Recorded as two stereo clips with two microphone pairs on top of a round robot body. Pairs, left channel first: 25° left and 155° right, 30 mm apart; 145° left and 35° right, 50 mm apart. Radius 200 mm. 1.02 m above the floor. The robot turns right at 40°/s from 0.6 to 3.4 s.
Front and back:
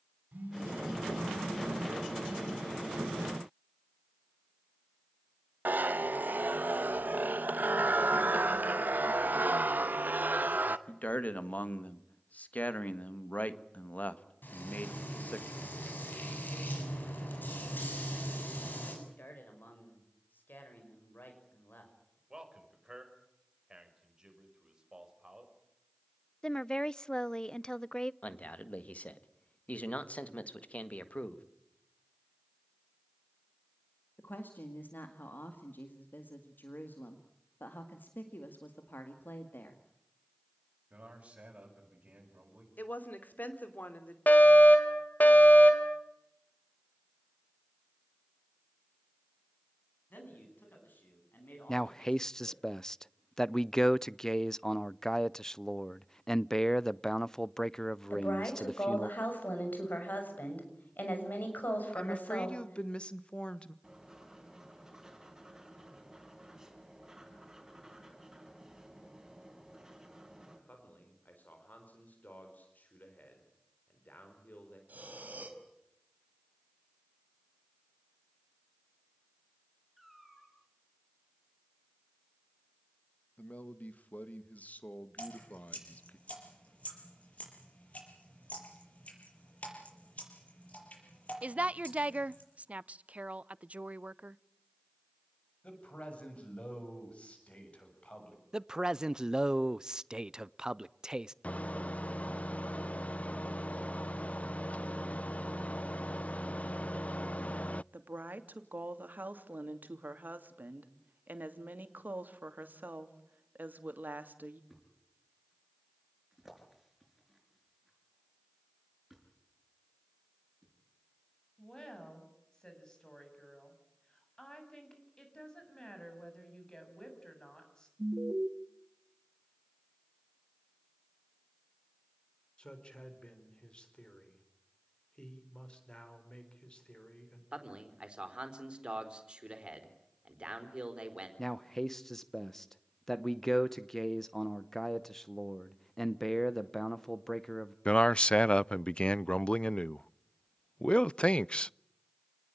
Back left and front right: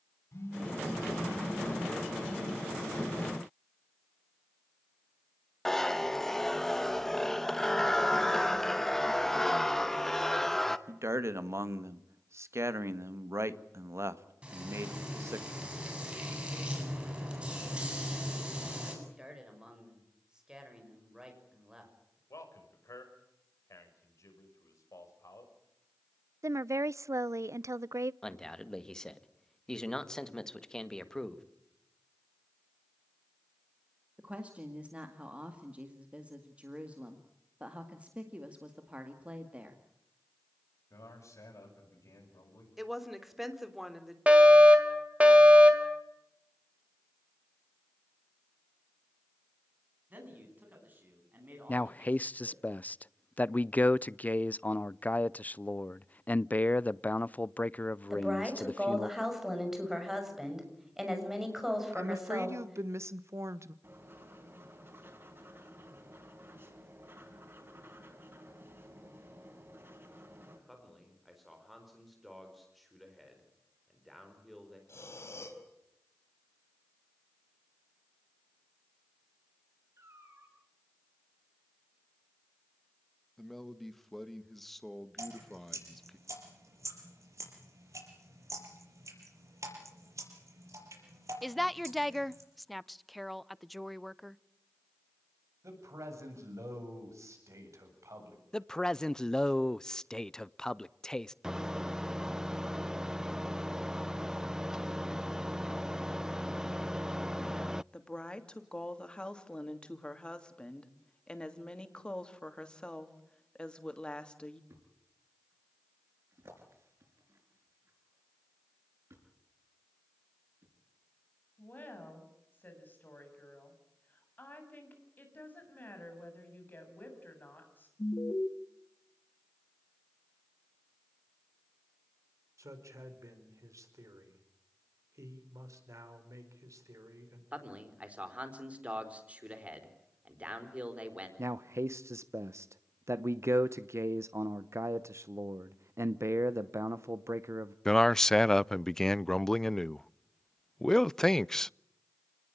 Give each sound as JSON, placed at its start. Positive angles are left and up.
{"t": 0.3, "sound": "a phone buzzing", "azimuth_deg": 180, "distance_m": 8.0}
{"t": 5.7, "sound": "a zipper", "azimuth_deg": -135, "distance_m": 1.0}
{"t": 10.9, "sound": "a man speaking", "azimuth_deg": -10, "distance_m": 1.7}
{"t": 14.4, "sound": "frying", "azimuth_deg": 30, "distance_m": 8.5}
{"t": 19.1, "sound": "a man speaking", "azimuth_deg": 40, "distance_m": 6.0}
{"t": 22.3, "sound": "a man speaking", "azimuth_deg": 135, "distance_m": 6.0}
{"t": 26.4, "sound": "a woman speaking", "azimuth_deg": -40, "distance_m": 0.6}
{"t": 28.2, "sound": "a man speaking", "azimuth_deg": 65, "distance_m": 1.9}
{"t": 34.2, "sound": "a woman speaking", "azimuth_deg": 30, "distance_m": 2.0}
{"t": 40.9, "sound": "a man speaking", "azimuth_deg": 155, "distance_m": 7.0}
{"t": 42.8, "sound": "a woman speaking", "azimuth_deg": 50, "distance_m": 3.0}
{"t": 44.3, "sound": "a fire alarm", "azimuth_deg": 25, "distance_m": 3.5}
{"t": 50.1, "sound": "a man speaking", "azimuth_deg": 20, "distance_m": 8.5}
{"t": 51.7, "sound": "a man speaking", "azimuth_deg": 95, "distance_m": 0.7}
{"t": 58.1, "sound": "a woman speaking", "azimuth_deg": 50, "distance_m": 7.0}
{"t": 61.9, "sound": "a woman speaking", "azimuth_deg": -30, "distance_m": 1.8}
{"t": 63.8, "sound": "writing", "azimuth_deg": -80, "distance_m": 4.5}
{"t": 70.7, "sound": "a man speaking", "azimuth_deg": 55, "distance_m": 4.5}
{"t": 74.9, "sound": "breathing", "azimuth_deg": 175, "distance_m": 4.5}
{"t": 80.0, "sound": "a cat meowing", "azimuth_deg": -65, "distance_m": 9.5}
{"t": 83.4, "sound": "a man speaking", "azimuth_deg": 55, "distance_m": 2.0}
{"t": 85.2, "sound": "dripping", "azimuth_deg": -20, "distance_m": 6.5}
{"t": 91.4, "sound": "a woman speaking", "azimuth_deg": -125, "distance_m": 0.9}
{"t": 95.6, "sound": "a man speaking", "azimuth_deg": -25, "distance_m": 8.0}
{"t": 98.5, "sound": "a man speaking", "azimuth_deg": -145, "distance_m": 0.8}
{"t": 101.4, "sound": "a microwave", "azimuth_deg": 30, "distance_m": 0.5}
{"t": 107.9, "sound": "a woman speaking", "azimuth_deg": -145, "distance_m": 3.0}
{"t": 114.7, "sound": "a thud", "azimuth_deg": -70, "distance_m": 7.0}
{"t": 121.6, "sound": "a woman speaking", "azimuth_deg": 90, "distance_m": 7.0}
{"t": 128.0, "sound": "an alarm", "azimuth_deg": 180, "distance_m": 2.0}
{"t": 132.6, "sound": "a man speaking", "azimuth_deg": -35, "distance_m": 4.5}
{"t": 137.5, "sound": "a man speaking", "azimuth_deg": -100, "distance_m": 4.0}
{"t": 141.4, "sound": "a man speaking", "azimuth_deg": -55, "distance_m": 0.9}
{"t": 147.8, "sound": "a man speaking", "azimuth_deg": 65, "distance_m": 0.6}